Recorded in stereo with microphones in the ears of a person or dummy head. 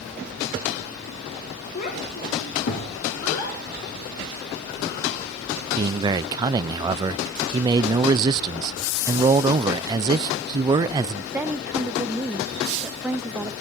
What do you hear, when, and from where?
1.8 s a child speaking: 40° left (ahead or behind), 2.5 m; by 5.2 s 50° left (ahead or behind), 6.5 m
5.8 s a man speaking: 25° right (ahead or behind), 0.6 m
11.3 s a woman speaking: 10° right (ahead or behind), 0.6 m